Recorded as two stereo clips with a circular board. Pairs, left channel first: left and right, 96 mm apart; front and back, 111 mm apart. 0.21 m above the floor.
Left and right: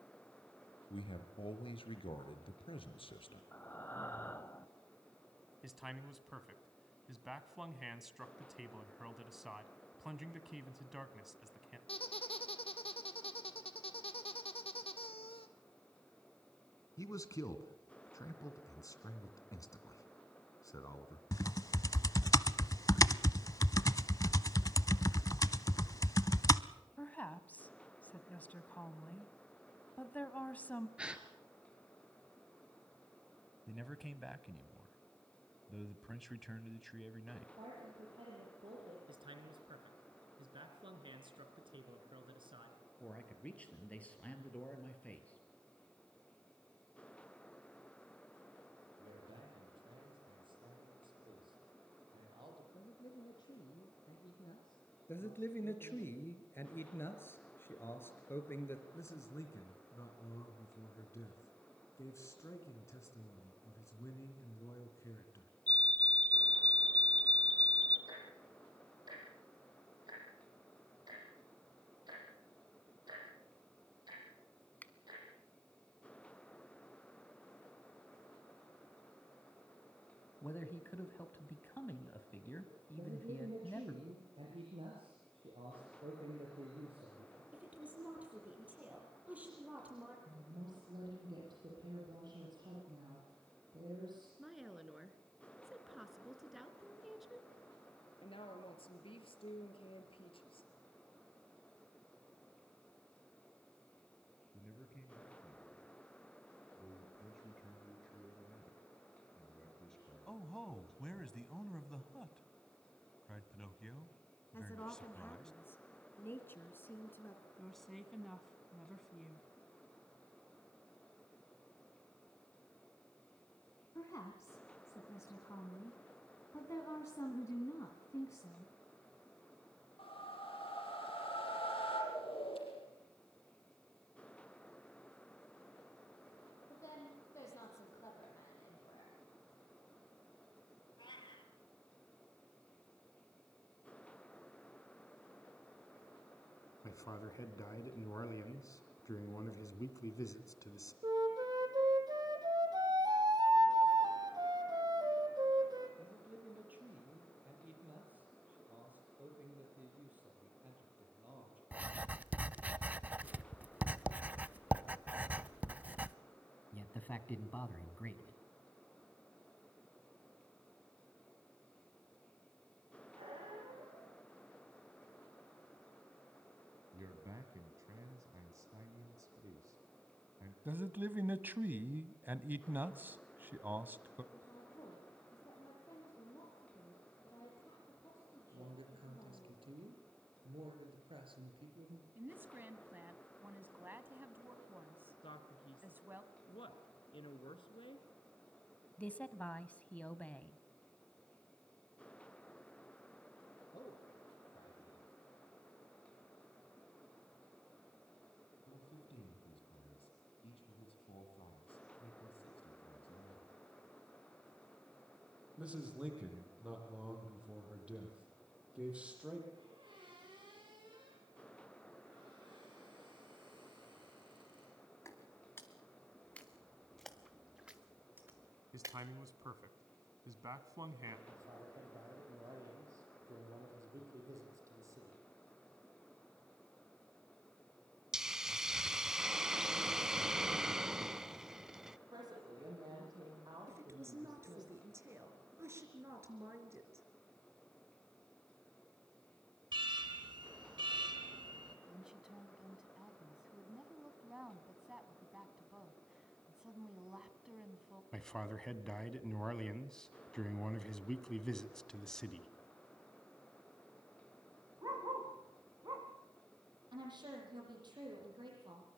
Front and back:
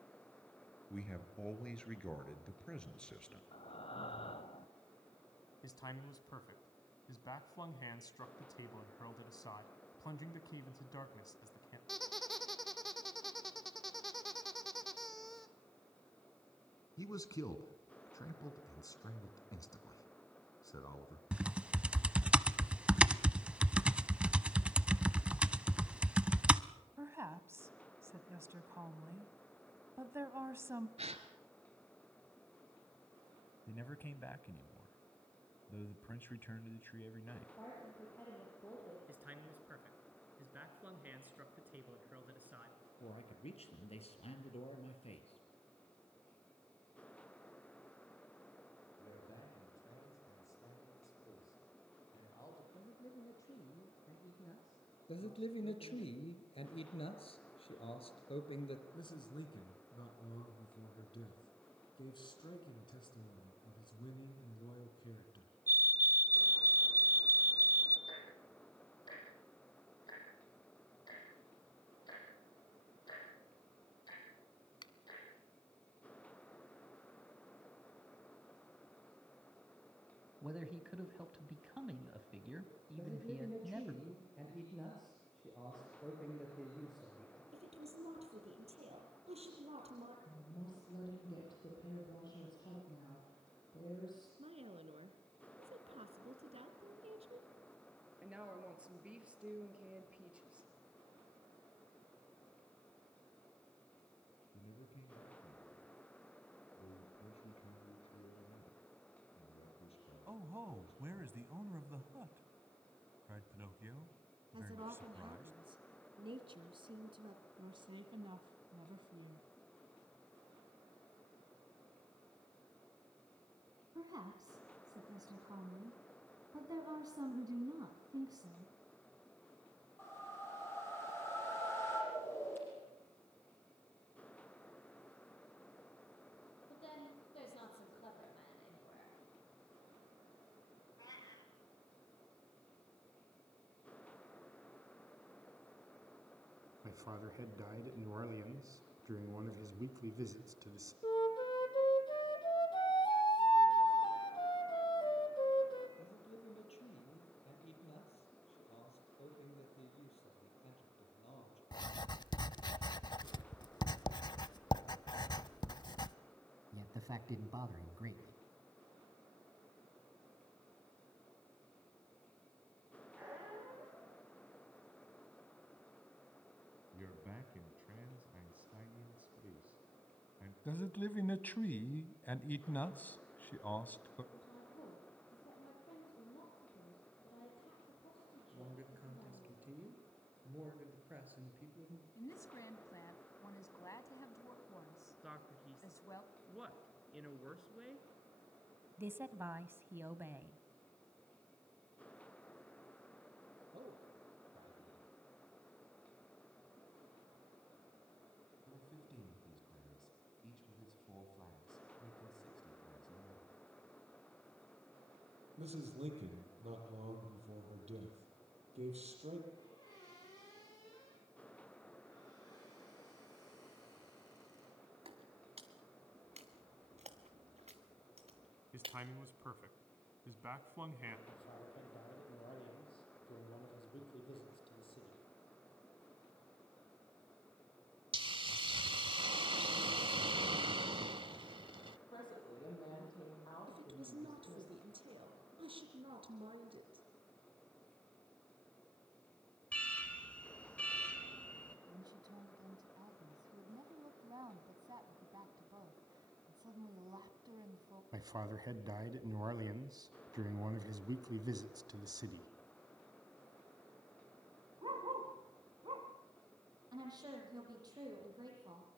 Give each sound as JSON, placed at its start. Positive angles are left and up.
{"t": 0.9, "sound": "a man speaking", "azimuth_deg": 80, "distance_m": 2.5}
{"t": 3.5, "sound": "breathing", "azimuth_deg": 20, "distance_m": 0.9}
{"t": 5.6, "sound": "a man speaking", "azimuth_deg": -5, "distance_m": 1.6}
{"t": 11.9, "sound": "a squeak", "azimuth_deg": 85, "distance_m": 1.5}
{"t": 17.0, "sound": "a man speaking", "azimuth_deg": 45, "distance_m": 2.0}
{"t": 21.3, "sound": "typing on a keyboard", "azimuth_deg": 105, "distance_m": 0.6}
{"t": 27.0, "sound": "a woman speaking", "azimuth_deg": 145, "distance_m": 1.3}
{"t": 31.0, "sound": "a gasp", "azimuth_deg": -170, "distance_m": 1.8}
{"t": 33.7, "sound": "a man speaking", "azimuth_deg": 5, "distance_m": 0.9}
{"t": 37.6, "sound": "a woman speaking", "azimuth_deg": -70, "distance_m": 6.5}
{"t": 39.1, "sound": "a man speaking", "azimuth_deg": -110, "distance_m": 3.5}
{"t": 43.0, "sound": "a man speaking", "azimuth_deg": 15, "distance_m": 4.0}
{"t": 49.0, "sound": "a man speaking", "azimuth_deg": -60, "distance_m": 8.5}
{"t": 52.7, "sound": "a man speaking", "azimuth_deg": 55, "distance_m": 2.5}
{"t": 55.1, "sound": "a man speaking", "azimuth_deg": 25, "distance_m": 3.0}
{"t": 58.9, "sound": "a man speaking", "azimuth_deg": 35, "distance_m": 3.0}
{"t": 65.7, "sound": "a fire alarm", "azimuth_deg": 145, "distance_m": 2.0}
{"t": 68.1, "sound": "ticking", "azimuth_deg": -50, "distance_m": 9.0}
{"t": 74.8, "sound": "a finger snap", "azimuth_deg": 20, "distance_m": 1.2}
{"t": 80.4, "sound": "a man speaking", "azimuth_deg": 110, "distance_m": 1.4}
{"t": 83.0, "sound": "a man speaking", "azimuth_deg": -90, "distance_m": 5.5}
{"t": 87.5, "sound": "a woman speaking", "azimuth_deg": -165, "distance_m": 6.0}
{"t": 90.2, "sound": "a woman speaking", "azimuth_deg": -50, "distance_m": 8.5}
{"t": 94.4, "sound": "a woman speaking", "azimuth_deg": 180, "distance_m": 2.5}
{"t": 98.2, "sound": "a woman speaking", "azimuth_deg": 100, "distance_m": 3.5}
{"t": 104.5, "sound": "a man speaking", "azimuth_deg": 5, "distance_m": 4.0}
{"t": 110.3, "sound": "a man speaking", "azimuth_deg": 160, "distance_m": 1.2}
{"t": 114.5, "sound": "a woman speaking", "azimuth_deg": 150, "distance_m": 2.0}
{"t": 117.6, "sound": "a woman speaking", "azimuth_deg": 175, "distance_m": 1.6}
{"t": 124.0, "sound": "a woman speaking", "azimuth_deg": 140, "distance_m": 2.5}
{"t": 130.0, "sound": "a whoosh", "azimuth_deg": 70, "distance_m": 6.5}
{"t": 136.7, "sound": "a woman speaking", "azimuth_deg": 30, "distance_m": 9.0}
{"t": 141.0, "sound": "a cat meowing", "azimuth_deg": 55, "distance_m": 3.0}
{"t": 146.8, "sound": "a man speaking", "azimuth_deg": 130, "distance_m": 2.5}
{"t": 151.0, "sound": "a flute", "azimuth_deg": -45, "distance_m": 2.5}
{"t": 156.0, "sound": "a man speaking", "azimuth_deg": -20, "distance_m": 5.5}
{"t": 161.7, "sound": "writing", "azimuth_deg": -25, "distance_m": 0.5}
{"t": 166.7, "sound": "a man speaking", "azimuth_deg": 150, "distance_m": 1.8}
{"t": 173.2, "sound": "a squeak", "azimuth_deg": -105, "distance_m": 8.5}
{"t": 176.9, "sound": "a man speaking", "azimuth_deg": -115, "distance_m": 1.5}
{"t": 180.7, "sound": "a man speaking", "azimuth_deg": -50, "distance_m": 1.0}
{"t": 184.3, "sound": "a woman speaking", "azimuth_deg": 30, "distance_m": 6.0}
{"t": 188.5, "sound": "a man speaking", "azimuth_deg": -105, "distance_m": 5.0}
{"t": 192.2, "sound": "a woman speaking", "azimuth_deg": -35, "distance_m": 1.7}
{"t": 195.2, "sound": "a man speaking", "azimuth_deg": 95, "distance_m": 2.0}
{"t": 199.0, "sound": "a woman speaking", "azimuth_deg": 140, "distance_m": 1.1}
{"t": 203.7, "sound": "a man speaking", "azimuth_deg": 135, "distance_m": 4.5}
{"t": 208.7, "sound": "a man speaking", "azimuth_deg": 85, "distance_m": 7.5}
{"t": 215.6, "sound": "a man speaking", "azimuth_deg": -170, "distance_m": 7.0}
{"t": 219.5, "sound": "a squeak", "azimuth_deg": -55, "distance_m": 8.5}
{"t": 225.1, "sound": "footsteps", "azimuth_deg": 150, "distance_m": 3.0}
{"t": 228.7, "sound": "a man speaking", "azimuth_deg": -120, "distance_m": 1.4}
{"t": 231.3, "sound": "a man speaking", "azimuth_deg": -35, "distance_m": 6.0}
{"t": 238.1, "sound": "a hiss", "azimuth_deg": -175, "distance_m": 0.7}
{"t": 242.1, "sound": "a woman speaking", "azimuth_deg": -45, "distance_m": 10.0}
{"t": 243.7, "sound": "a woman speaking", "azimuth_deg": -150, "distance_m": 3.5}
{"t": 249.7, "sound": "an alarm", "azimuth_deg": -75, "distance_m": 3.0}
{"t": 251.9, "sound": "a woman speaking", "azimuth_deg": -170, "distance_m": 1.9}
{"t": 258.1, "sound": "a man speaking", "azimuth_deg": 170, "distance_m": 1.5}
{"t": 264.8, "sound": "a dog barking", "azimuth_deg": -140, "distance_m": 5.5}
{"t": 266.9, "sound": "a woman speaking", "azimuth_deg": -130, "distance_m": 9.0}